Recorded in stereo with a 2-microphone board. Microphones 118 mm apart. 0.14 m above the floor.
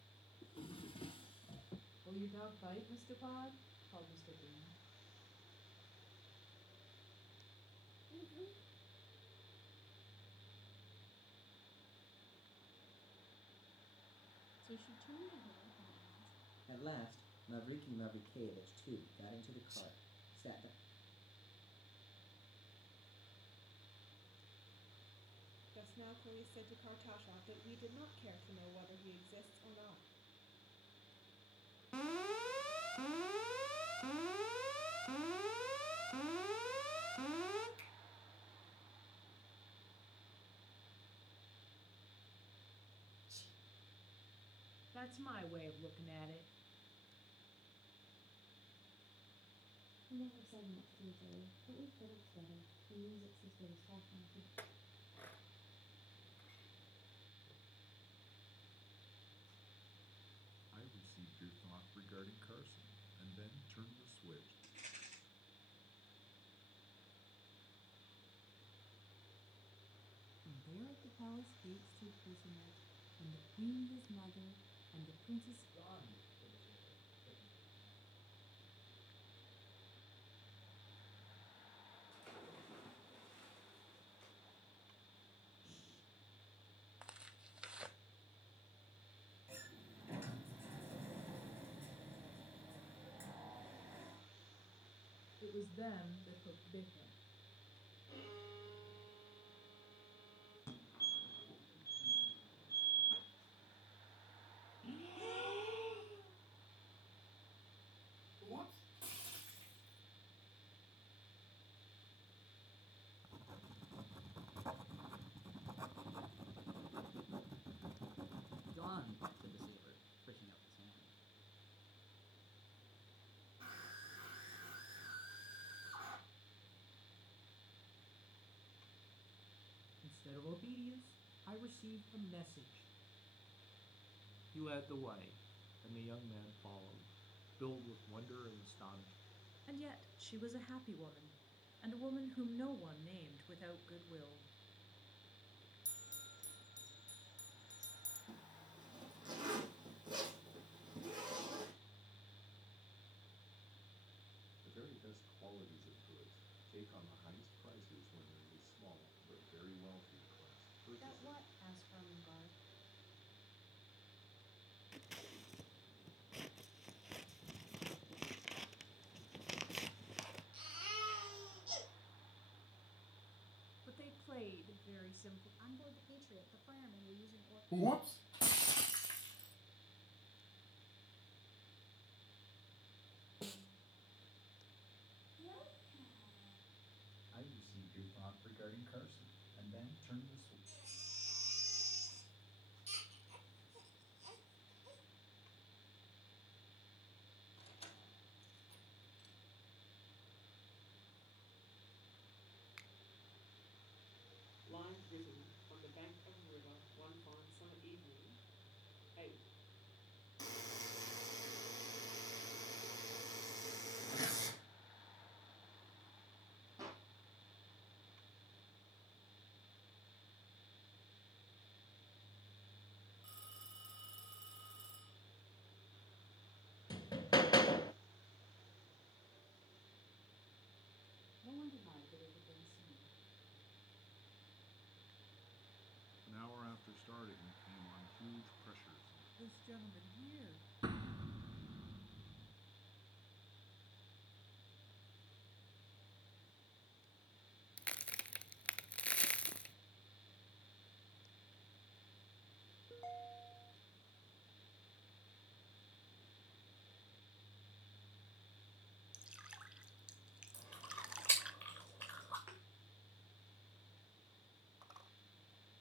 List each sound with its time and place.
0.4 s a drawer: 50° left (ahead or behind), 0.5 m
2.0 s a woman speaking: 20° left (ahead or behind), 5 m
8.1 s a child speaking: 10° left (ahead or behind), 1.3 m
14.6 s a woman speaking: 45° left (ahead or behind), 1.7 m
16.7 s a man speaking: 50° left (ahead or behind), 1.8 m
19.7 s whispering: 25° right (ahead or behind), 1.1 m
25.8 s a woman speaking: 55° right (ahead or behind), 2.5 m
31.9 s an alarm: 10° left (ahead or behind), 2.5 m
37.8 s a finger snap: 50° right (ahead or behind), 5 m
43.3 s whispering: 25° right (ahead or behind), 6 m
44.9 s a woman speaking: centre (ahead or behind), 1.7 m
50.1 s a woman speaking: 35° right (ahead or behind), 4 m
54.6 s a clink: 15° left (ahead or behind), 1.7 m
60.7 s a man speaking: 20° right (ahead or behind), 1.7 m
64.6 s a rattle: 70° right (ahead or behind), 3 m
70.5 s a woman speaking: 20° left (ahead or behind), 1.3 m
75.7 s a man speaking: 45° left (ahead or behind), 4.5 m
82.1 s a splash: 10° left (ahead or behind), 5 m
85.6 s breathing: 5° right (ahead or behind), 4 m
87.0 s tearing paper: 10° right (ahead or behind), 0.8 m
89.5 s a sliding door: 20° right (ahead or behind), 2.5 m
95.4 s a woman speaking: 35° left (ahead or behind), 2.5 m
98.1 s a violin: 30° left (ahead or behind), 4.5 m
100.7 s a fire alarm: 20° left (ahead or behind), 2.5 m
104.8 s a gasp: 65° left (ahead or behind), 3.5 m
108.4 s breaking glass: 40° right (ahead or behind), 7.5 m
113.2 s writing: 25° right (ahead or behind), 0.9 m
118.8 s a man speaking: 35° right (ahead or behind), 1.5 m
123.6 s a scream: 40° right (ahead or behind), 7.5 m
130.0 s a man speaking: 15° right (ahead or behind), 1.4 m
134.5 s a man speaking: 10° left (ahead or behind), 1.3 m
139.7 s a woman speaking: 5° right (ahead or behind), 1.9 m
145.8 s a bell: 80° left, 2.5 m
148.3 s a zipper: 35° right (ahead or behind), 4.5 m
154.6 s a man speaking: 25° right (ahead or behind), 7 m
161.0 s a woman speaking: 5° left (ahead or behind), 7 m
164.9 s scissors: centre (ahead or behind), 0.9 m
170.5 s a baby crying: 45° right (ahead or behind), 4.5 m
173.9 s a woman speaking: 15° left (ahead or behind), 1.6 m
175.6 s a woman speaking: 30° right (ahead or behind), 2 m
177.7 s breaking glass: 35° left (ahead or behind), 1.8 m
183.4 s a snare drum: centre (ahead or behind), 1.0 m
185.4 s a child speaking: 20° left (ahead or behind), 7 m
187.3 s a man speaking: 15° left (ahead or behind), 7.5 m
190.7 s a baby crying: 65° right (ahead or behind), 3.5 m
197.6 s keys jangling: 50° left (ahead or behind), 3 m
202.8 s a finger snap: 5° right (ahead or behind), 0.9 m
204.7 s a woman speaking: 60° left (ahead or behind), 4 m
210.4 s a buzzer: 30° left (ahead or behind), 3.5 m
216.8 s a clap: 30° right (ahead or behind), 5 m
223.2 s a phone ringing: 25° right (ahead or behind), 5 m
226.9 s hammering: 35° left (ahead or behind), 0.5 m
231.4 s a woman speaking: 15° left (ahead or behind), 6.5 m
236.3 s a man speaking: 5° left (ahead or behind), 1.1 m
239.4 s a woman speaking: 15° right (ahead or behind), 1.9 m
240.8 s an explosion: 35° right (ahead or behind), 1.2 m
247.8 s a crack: 10° left (ahead or behind), 0.5 m
252.9 s a ringtone: 20° left (ahead or behind), 0.8 m
259.1 s dripping: 10° right (ahead or behind), 1.0 m
260.5 s chewing: 15° left (ahead or behind), 7.5 m
262.5 s a thud: 20° right (ahead or behind), 5 m
264.8 s a zipper: 30° right (ahead or behind), 1.5 m